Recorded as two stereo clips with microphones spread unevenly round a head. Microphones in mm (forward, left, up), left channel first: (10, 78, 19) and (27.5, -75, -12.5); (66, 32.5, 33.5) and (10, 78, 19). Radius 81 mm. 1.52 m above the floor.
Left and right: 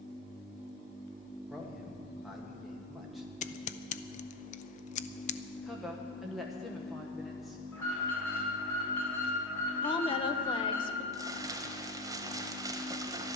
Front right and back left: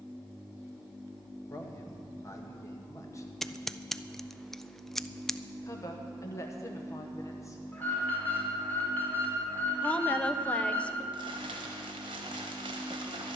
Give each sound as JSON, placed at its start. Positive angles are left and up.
{"t": 1.5, "sound": "a man speaking", "azimuth_deg": 10, "distance_m": 2.0}
{"t": 3.4, "sound": "scissors", "azimuth_deg": 50, "distance_m": 0.6}
{"t": 5.6, "sound": "a woman speaking", "azimuth_deg": 10, "distance_m": 1.1}
{"t": 7.7, "sound": "an alarm", "azimuth_deg": 25, "distance_m": 5.0}
{"t": 9.8, "sound": "a woman speaking", "azimuth_deg": 35, "distance_m": 1.0}
{"t": 11.1, "sound": "crumpling", "azimuth_deg": -155, "distance_m": 0.8}